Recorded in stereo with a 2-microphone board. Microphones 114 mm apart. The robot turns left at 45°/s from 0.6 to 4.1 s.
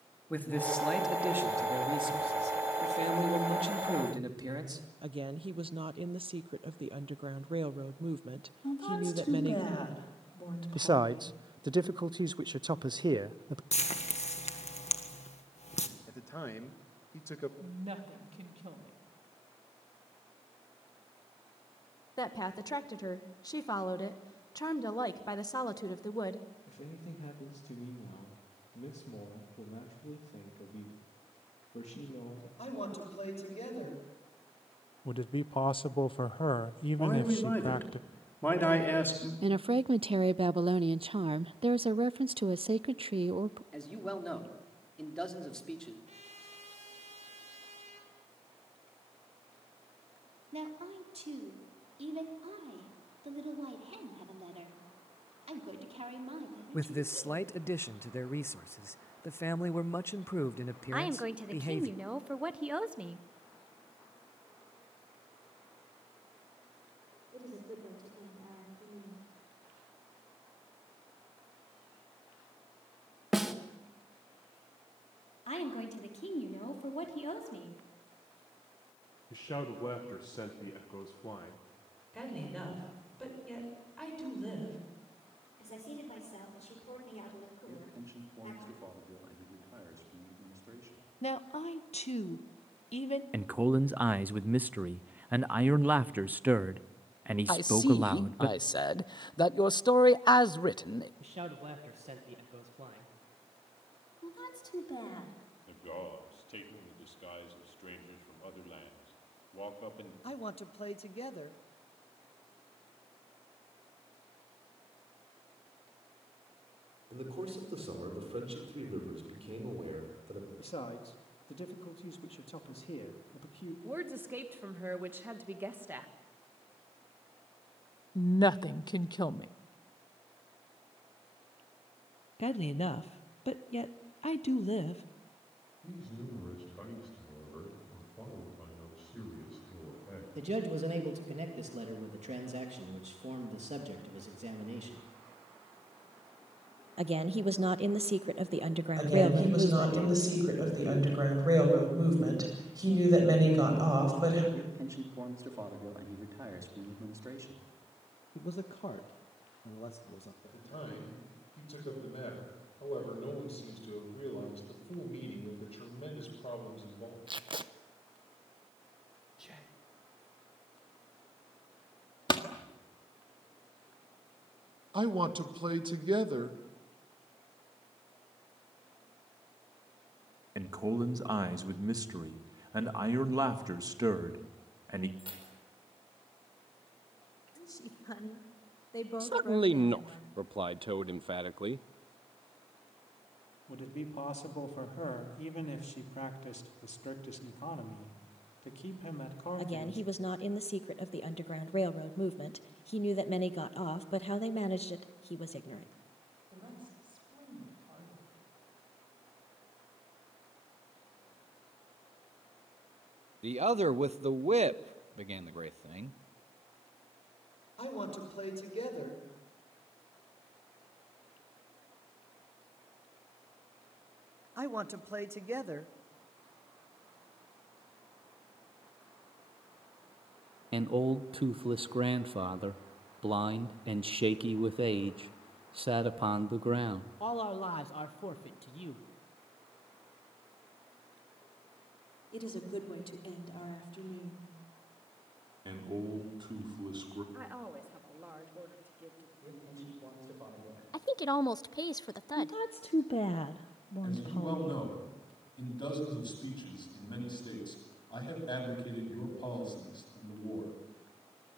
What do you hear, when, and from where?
0.3 s a man speaking: 15° left, 2.5 m; by 4.9 s 140° right, 2.5 m
5.0 s a woman speaking: 50° right (ahead or behind), 0.6 m
8.6 s a woman speaking: 45° left (ahead or behind), 4 m
10.8 s a man speaking: 40° right (ahead or behind), 0.6 m
13.7 s frying: 75° left (ahead or behind), 1.8 m
16.1 s a man speaking: 25° left (ahead or behind), 1.5 m
17.6 s a woman speaking: 70° right (ahead or behind), 3.5 m
22.2 s a woman speaking: 35° left (ahead or behind), 1.6 m
26.7 s a man speaking: 80° left, 3 m
32.6 s a man speaking: 70° left (ahead or behind), 7 m
35.0 s a man speaking: 50° left (ahead or behind), 0.7 m
37.0 s a man speaking: 20° left (ahead or behind), 3.5 m
39.4 s a woman speaking: 55° right (ahead or behind), 0.5 m
43.7 s a man speaking: 5° left (ahead or behind), 3 m
46.1 s a trumpet: 80° right, 5 m
50.5 s a woman speaking: 65° right (ahead or behind), 3.5 m
56.7 s a man speaking: 20° left (ahead or behind), 0.5 m
60.9 s a woman speaking: 10° right (ahead or behind), 1.2 m
67.3 s a woman speaking: 40° right (ahead or behind), 4.5 m
73.3 s a snare drum: centre (ahead or behind), 1.9 m
75.5 s a woman speaking: 80° left, 3 m
79.3 s a man speaking: 40° left (ahead or behind), 1.9 m
82.1 s a woman speaking: 5° left (ahead or behind), 8.5 m
85.6 s a woman speaking: 75° left (ahead or behind), 5.5 m
87.7 s a man speaking: 25° right (ahead or behind), 4 m
91.2 s a woman speaking: 70° left (ahead or behind), 1.3 m
93.3 s a man speaking: 15° right (ahead or behind), 0.5 m
97.5 s a man speaking: 40° left (ahead or behind), 0.6 m
101.2 s a man speaking: 75° right (ahead or behind), 1.9 m
104.2 s a woman speaking: 40° left (ahead or behind), 4.5 m
105.7 s a man speaking: 65° left (ahead or behind), 3 m
110.2 s a man speaking: 60° left (ahead or behind), 1.4 m
117.1 s a man speaking: 60° right (ahead or behind), 5 m
120.6 s a man speaking: 60° left (ahead or behind), 2.5 m
123.8 s a woman speaking: 20° right (ahead or behind), 2.5 m
128.2 s a woman speaking: 40° left (ahead or behind), 0.7 m
132.4 s a woman speaking: 70° left (ahead or behind), 0.8 m
135.8 s a man speaking: 5° left (ahead or behind), 8 m
140.3 s a man speaking: 85° right, 3 m
147.0 s a woman speaking: 65° right (ahead or behind), 1.3 m
149.0 s a woman speaking: 35° right (ahead or behind), 9 m
154.5 s a man speaking: 25° right (ahead or behind), 3.5 m
158.3 s a man speaking: 65° left (ahead or behind), 1.4 m
160.4 s a man speaking: 60° left (ahead or behind), 7 m
167.3 s tape being pulled: 45° right (ahead or behind), 1.0 m
169.4 s whispering: 5° right (ahead or behind), 1.2 m
172.3 s a pop: 40° left (ahead or behind), 1.7 m
174.9 s a man speaking: 45° right (ahead or behind), 1.7 m
180.6 s a man speaking: 35° right (ahead or behind), 1.7 m
185.2 s keys jangling: 50° right (ahead or behind), 5 m
187.6 s a woman speaking: 35° left (ahead or behind), 3 m
189.2 s a man speaking: 50° right (ahead or behind), 0.5 m
193.7 s a man speaking: 80° left, 3 m
199.6 s a woman speaking: 65° left (ahead or behind), 1.4 m
206.5 s a woman speaking: 45° right (ahead or behind), 8 m
213.4 s a man speaking: 75° right (ahead or behind), 0.7 m
217.8 s a man speaking: 65° left (ahead or behind), 5 m
224.6 s a man speaking: 20° right (ahead or behind), 1.0 m
230.7 s a man speaking: 55° right (ahead or behind), 0.8 m
237.2 s a man speaking: 60° left (ahead or behind), 1.3 m
242.3 s a woman speaking: 50° left (ahead or behind), 3.5 m
245.7 s a man speaking: 45° right (ahead or behind), 5 m
247.3 s a woman speaking: 15° right (ahead or behind), 3 m
249.4 s a man speaking: 30° right (ahead or behind), 8.5 m
250.9 s a woman speaking: 35° left (ahead or behind), 0.6 m
252.4 s a woman speaking: 60° left (ahead or behind), 0.9 m
254.0 s a man speaking: 45° left (ahead or behind), 9 m